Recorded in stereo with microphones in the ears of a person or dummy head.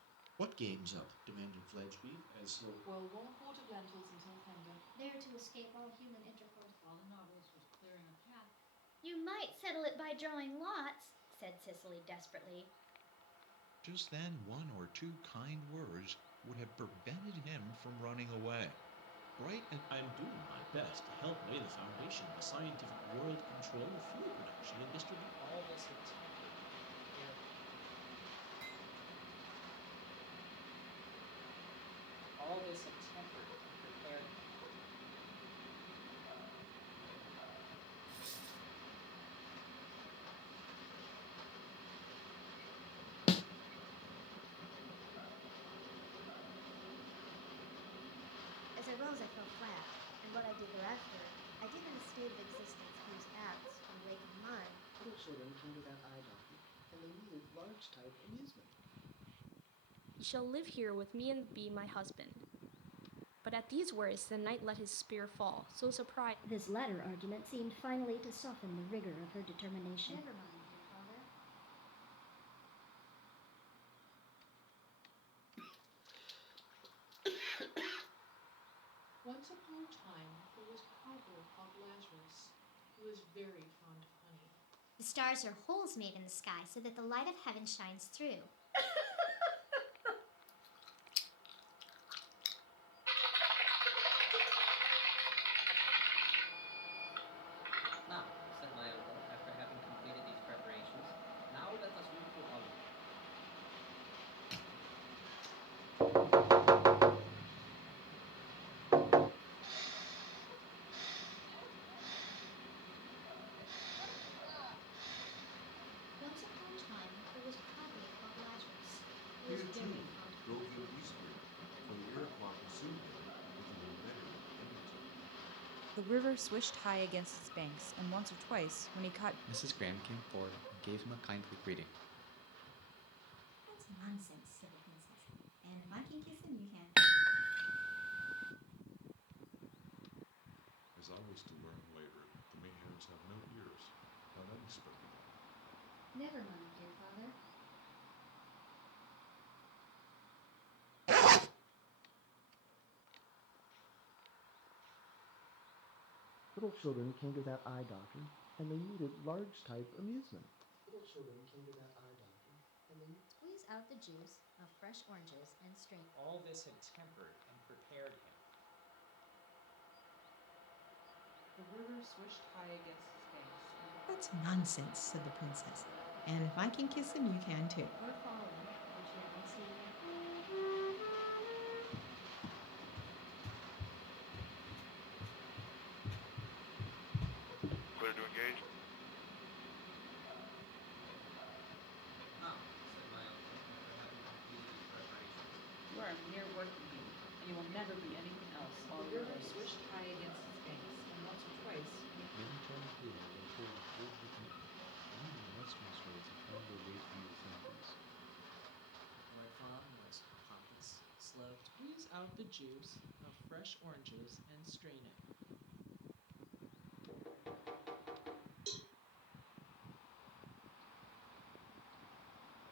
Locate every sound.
0.4 s a man speaking: 80° right, 1.1 m; by 2.8 s 70° right (ahead or behind), 3.5 m
2.9 s a woman speaking: 15° right (ahead or behind), 3.5 m
5.0 s a woman speaking: 50° right (ahead or behind), 4 m
6.8 s a man speaking: 75° left (ahead or behind), 3 m
9.0 s a woman speaking: 5° right (ahead or behind), 2.5 m
13.8 s a man speaking: 55° right (ahead or behind), 0.9 m
19.9 s a man speaking: 80° right, 1.3 m
25.4 s a man speaking: 20° left (ahead or behind), 2.5 m
28.6 s cutlery clinking: 65° right (ahead or behind), 4.5 m
32.4 s a man speaking: 20° right (ahead or behind), 3 m
38.1 s a dropped coin: 55° right (ahead or behind), 3.5 m
43.3 s a snare drum: 25° left (ahead or behind), 0.6 m
48.8 s a woman speaking: 55° right (ahead or behind), 1.8 m
55.0 s a man speaking: centre (ahead or behind), 3.5 m
60.2 s a woman speaking: 55° right (ahead or behind), 0.6 m
66.5 s a woman speaking: 5° left (ahead or behind), 1.0 m
70.1 s a woman speaking: 20° left (ahead or behind), 2.5 m
75.6 s a cough: 5° right (ahead or behind), 1.0 m
79.2 s a woman speaking: 20° right (ahead or behind), 4.5 m
85.0 s a woman speaking: 65° left (ahead or behind), 1.4 m
88.7 s a giggle: 15° right (ahead or behind), 1.8 m
90.5 s chewing: 75° left (ahead or behind), 1.3 m
93.1 s typing on a keyboard: 15° right (ahead or behind), 1.4 m
98.1 s a man speaking: 10° right (ahead or behind), 4.5 m
104.5 s a squeak: 5° right (ahead or behind), 4 m
106.0 s knocking: 20° right (ahead or behind), 0.5 m
109.4 s a bird: 25° right (ahead or behind), 6 m
116.2 s a woman speaking: 30° right (ahead or behind), 5.5 m
119.5 s a man speaking: 70° left (ahead or behind), 1.9 m
126.0 s a woman speaking: 55° right (ahead or behind), 0.6 m
129.5 s a man speaking: 60° right (ahead or behind), 1.2 m
133.7 s a woman speaking: 75° right (ahead or behind), 3 m
137.0 s a chime: 10° right (ahead or behind), 0.8 m
141.0 s a man speaking: 75° left (ahead or behind), 1.8 m
146.1 s a woman speaking: 30° right (ahead or behind), 3.5 m
151.1 s a zipper: 60° right (ahead or behind), 0.6 m
156.6 s a man speaking: 10° left (ahead or behind), 0.8 m
160.9 s a man speaking: 30° right (ahead or behind), 6 m
163.3 s a woman speaking: 60° left (ahead or behind), 1.4 m
166.2 s a man speaking: 55° right (ahead or behind), 2 m
171.6 s a woman speaking: 20° right (ahead or behind), 2 m
174.1 s a woman speaking: 65° left (ahead or behind), 0.9 m
178.0 s a woman speaking: 35° right (ahead or behind), 2.5 m
180.0 s a flute: 30° left (ahead or behind), 1.1 m
181.9 s a cupboard door: 35° left (ahead or behind), 1.4 m
188.0 s a man speaking: 50° left (ahead or behind), 0.6 m
192.4 s a man speaking: 70° right (ahead or behind), 4.5 m
195.9 s a woman speaking: 5° left (ahead or behind), 3.5 m
199.0 s a woman speaking: 10° right (ahead or behind), 4.5 m
202.3 s a man speaking: 35° right (ahead or behind), 1.4 m
209.3 s a man speaking: 85° right, 2.5 m
211.7 s a woman speaking: 65° right (ahead or behind), 1.5 m
217.1 s knocking: 5° right (ahead or behind), 3.5 m
218.7 s a cowbell: 35° right (ahead or behind), 1.9 m